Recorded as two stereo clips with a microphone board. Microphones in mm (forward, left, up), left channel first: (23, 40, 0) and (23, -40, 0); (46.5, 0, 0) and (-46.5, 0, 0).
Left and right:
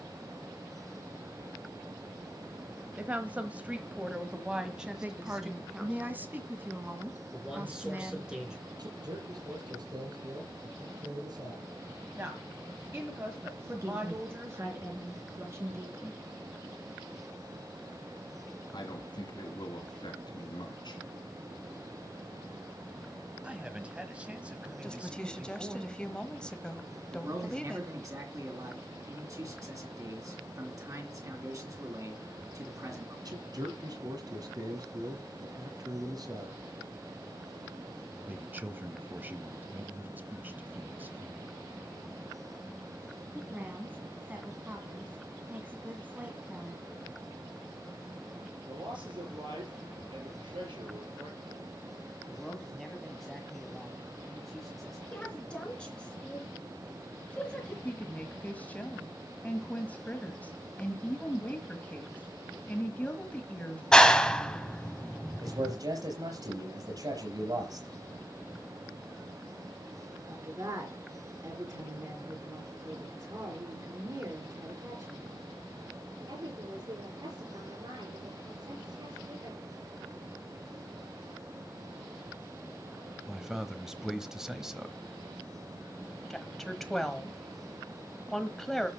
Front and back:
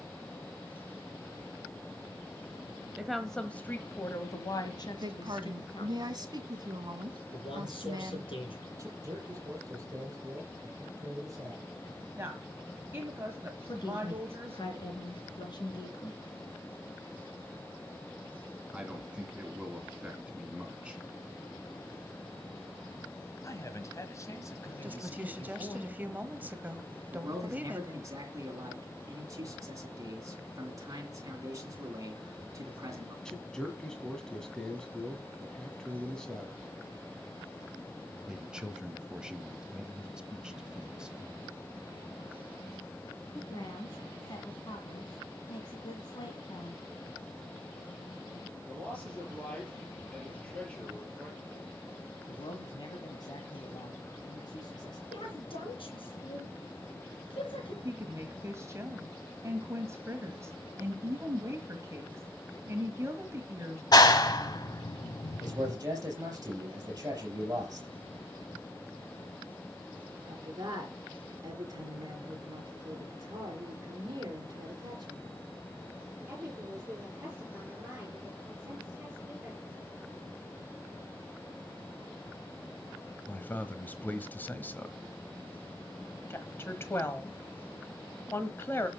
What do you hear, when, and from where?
3.0 s a woman speaking: 105° right, 0.9 m; by 6.0 s 5° right, 1.8 m
5.0 s a woman speaking: 150° right, 1.5 m
7.3 s a man speaking: 10° right, 3.5 m
8.8 s a man speaking: 120° right, 6 m
12.2 s a woman speaking: 130° right, 1.5 m
13.7 s a woman speaking: 35° right, 3.5 m
18.7 s a man speaking: 100° left, 2 m
23.4 s a man speaking: 25° right, 1.4 m
24.8 s a woman speaking: 150° left, 0.9 m
27.1 s a man speaking: 130° right, 2.5 m
33.2 s a man speaking: 80° right, 2 m
38.3 s a man speaking: 110° right, 0.9 m
43.3 s a woman speaking: 25° right, 1.6 m
48.7 s a man speaking: 75° right, 6 m
52.3 s a man speaking: 5° left, 1.3 m
55.1 s a woman speaking: 15° left, 3.5 m
57.8 s a woman speaking: 145° left, 1.7 m
63.9 s a clap: 10° left, 1.0 m
65.4 s a man speaking: 125° right, 4.5 m
70.2 s a woman speaking: 130° right, 3 m
76.3 s a woman speaking: 115° right, 6 m
83.3 s a man speaking: 15° right, 0.9 m
86.3 s a woman speaking: 5° left, 1.3 m